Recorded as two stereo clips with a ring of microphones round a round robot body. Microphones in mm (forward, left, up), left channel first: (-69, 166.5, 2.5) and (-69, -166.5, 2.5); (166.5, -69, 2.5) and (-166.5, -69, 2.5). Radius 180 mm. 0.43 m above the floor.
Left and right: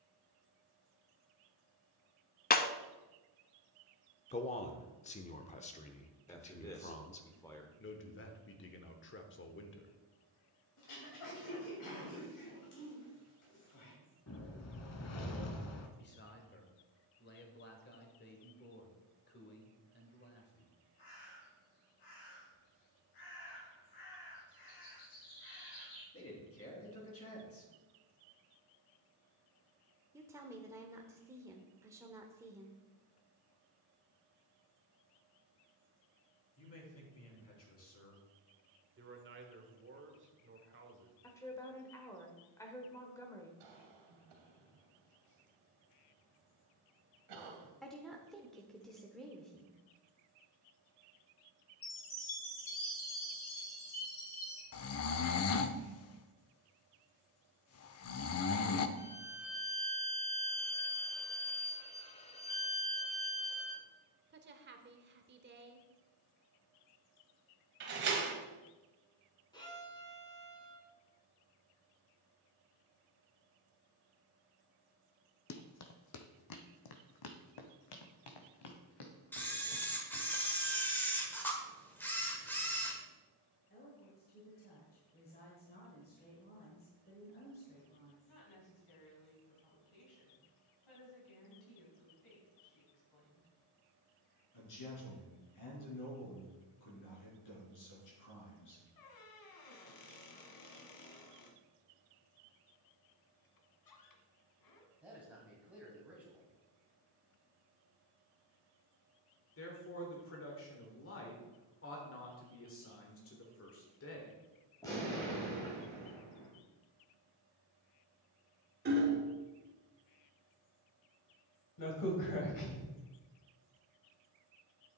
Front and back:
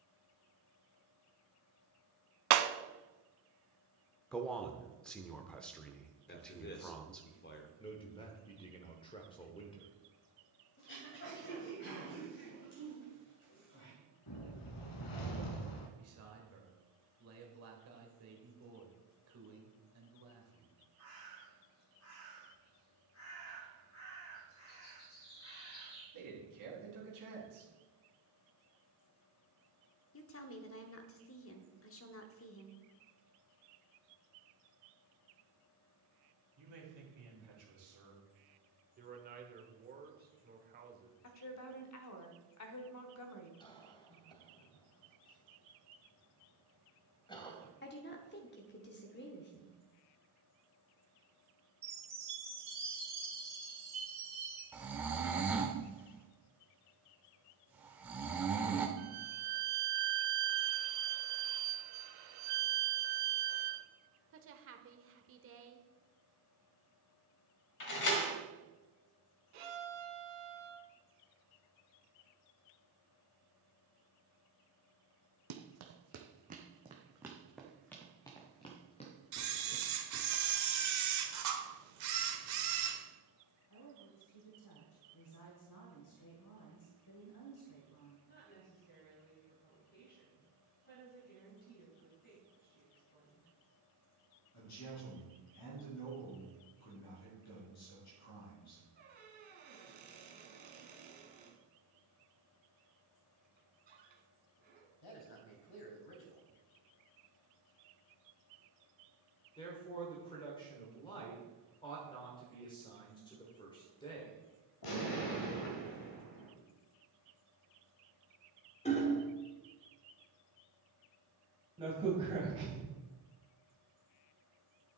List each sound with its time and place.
2.5 s breaking glass: 155° left, 0.7 m
4.3 s a man speaking: 80° left, 0.7 m
6.3 s a man speaking: 15° left, 0.9 m
7.8 s a man speaking: 65° left, 0.9 m
10.8 s throat clearing: 55° left, 3 m
14.3 s a whoosh: 40° left, 0.9 m
16.0 s a man speaking: 140° left, 2.0 m
21.0 s a bird: 55° left, 3.5 m
26.1 s a man speaking: 140° left, 4 m
30.1 s a woman speaking: 15° right, 1.0 m
36.6 s a man speaking: 135° left, 4.5 m
39.0 s a man speaking: 130° right, 1.6 m
41.2 s a woman speaking: 10° left, 1.1 m
43.6 s a cough: 75° right, 2.5 m
47.8 s a woman speaking: straight ahead, 0.9 m
51.8 s a chime: 105° left, 5.5 m
54.7 s snoring: 95° left, 0.6 m
59.0 s a violin: 160° left, 1.1 m
64.3 s a woman speaking: 140° right, 1.3 m
67.8 s a door slam: 30° right, 1.5 m
69.5 s a violin: 170° left, 2 m
75.5 s running footsteps: 140° left, 1.2 m; by 80.2 s 65° left, 2.5 m
79.3 s a camera shutter: 175° left, 1.7 m
83.7 s a woman speaking: 30° left, 1.5 m
88.3 s a woman speaking: 65° left, 3.5 m
94.5 s a man speaking: 50° left, 4.5 m
99.0 s a squeak: 115° left, 1.5 m
105.0 s a man speaking: 5° right, 2.5 m
109.6 s a man speaking: 70° left, 1.6 m
114.8 s an explosion: 10° left, 1.8 m
118.8 s hammering: 55° right, 1.2 m
121.8 s a crack: 105° left, 2.5 m